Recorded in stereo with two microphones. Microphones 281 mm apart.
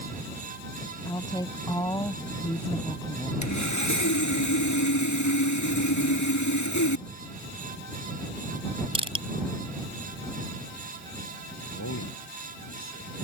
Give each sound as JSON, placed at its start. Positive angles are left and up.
{"t": 1.1, "sound": "a woman speaking", "side_deg": 15}
{"t": 3.4, "sound": "sawing", "side_deg": 85}
{"t": 8.9, "sound": "crushing", "side_deg": -20}
{"t": 11.7, "sound": "a man speaking", "side_deg": 65}